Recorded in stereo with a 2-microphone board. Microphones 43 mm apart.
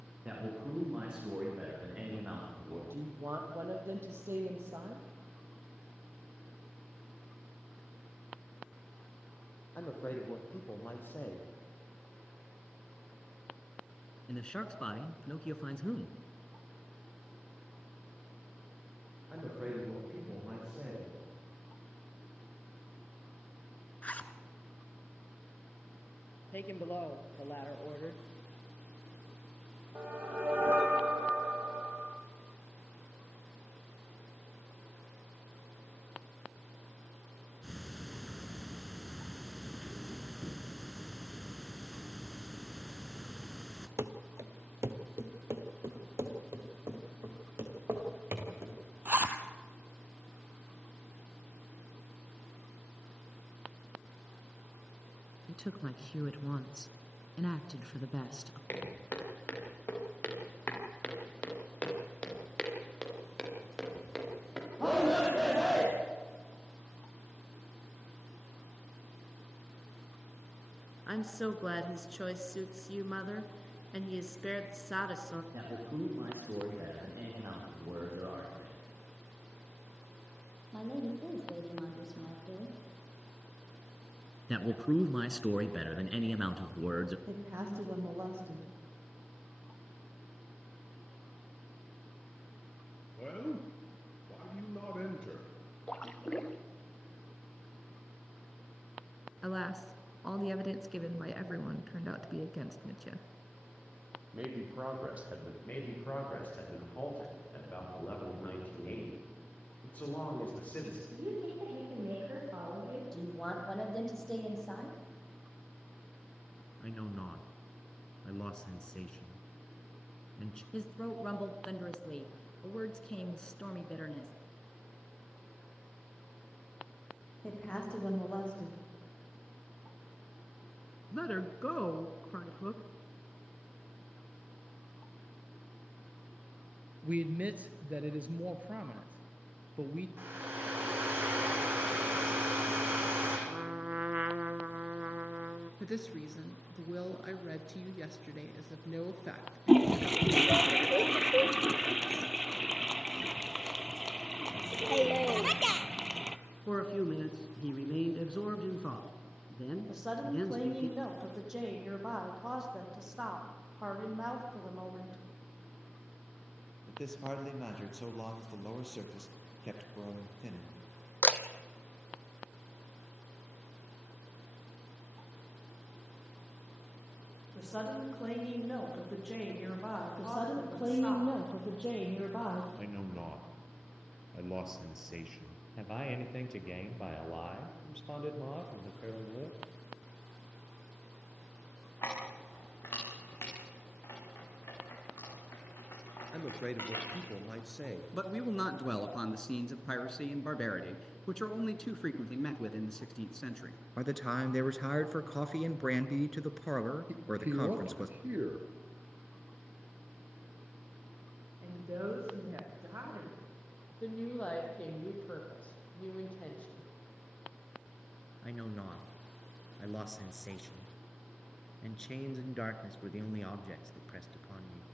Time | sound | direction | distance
0.2 | a man speaking | 20° right (ahead or behind) | 9.5 m
2.9 | a woman speaking | 75° right (ahead or behind) | 4.5 m
9.8 | a man speaking | 50° left (ahead or behind) | 4.5 m
14.3 | a man speaking | 20° left (ahead or behind) | 1.5 m
19.3 | a man speaking | 20° right (ahead or behind) | 10 m
24.0 | a zipper | 35° left (ahead or behind) | 1.3 m
26.5 | a woman speaking | 55° left (ahead or behind) | 2 m
29.9 | a whoosh | 60° right (ahead or behind) | 4.5 m
37.6 | ticking | 10° right (ahead or behind) | 1.4 m
44.0 | running footsteps | 85° right | 1.6 m
49.0 | a zipper | 50° right (ahead or behind) | 1.7 m
55.5 | a woman speaking | 20° left (ahead or behind) | 1.1 m
58.7 | footsteps | 50° left (ahead or behind) | 6 m
64.8 | a shout | centre (ahead or behind) | 4.5 m
71.1 | a woman speaking | 15° left (ahead or behind) | 1.8 m
75.5 | a man speaking | 75° right (ahead or behind) | 5.5 m
80.7 | a woman speaking | 5° right (ahead or behind) | 4.5 m
84.5 | a man speaking | 5° right (ahead or behind) | 1.1 m
87.3 | a woman speaking | 75° right (ahead or behind) | 5.5 m
93.2 | a man speaking | 25° left (ahead or behind) | 2.5 m
95.9 | a splash | 25° left (ahead or behind) | 2.5 m
99.4 | a woman speaking | centre (ahead or behind) | 1.4 m
104.3 | a man speaking | 30° right (ahead or behind) | 5 m
105.6 | a man speaking | 45° left (ahead or behind) | 9.5 m
111.1 | a woman speaking | 70° right (ahead or behind) | 8.5 m
113.1 | a woman speaking | 15° left (ahead or behind) | 6.5 m
116.8 | a man speaking | 20° left (ahead or behind) | 1.2 m
120.7 | a woman speaking | 20° left (ahead or behind) | 1.6 m
127.4 | a woman speaking | 25° left (ahead or behind) | 6.5 m
131.1 | a woman speaking | 25° left (ahead or behind) | 1.3 m
137.0 | a man speaking | 35° right (ahead or behind) | 1.7 m
140.2 | a hair dryer | 65° right (ahead or behind) | 5.5 m
143.5 | a trumpet | 40° right (ahead or behind) | 0.7 m
145.8 | a woman speaking | 15° left (ahead or behind) | 1.9 m
149.7 | a toilet flushing | centre (ahead or behind) | 0.9 m
156.7 | a man speaking | 25° left (ahead or behind) | 1.6 m
159.9 | a woman speaking | 15° right (ahead or behind) | 5 m
166.9 | a man speaking | 10° left (ahead or behind) | 3 m
171.2 | a camera shutter | 35° left (ahead or behind) | 1.1 m
177.6 | a woman speaking | 15° left (ahead or behind) | 9 m
180.2 | a woman speaking | 25° left (ahead or behind) | 3.5 m
182.8 | a man speaking | 15° right (ahead or behind) | 3 m
185.8 | a man speaking | 15° left (ahead or behind) | 3 m
192.0 | keys jangling | 75° left (ahead or behind) | 7 m
196.3 | a man speaking | 5° left (ahead or behind) | 2.5 m
198.1 | a man speaking | 15° left (ahead or behind) | 1.7 m
204.0 | a man speaking | 5° left (ahead or behind) | 1.4 m
207.1 | a man speaking | 50° right (ahead or behind) | 2.5 m
211.6 | a woman speaking | 80° right | 8.5 m
213.9 | a woman speaking | 30° left (ahead or behind) | 5 m
218.4 | a man speaking | 15° left (ahead or behind) | 1.6 m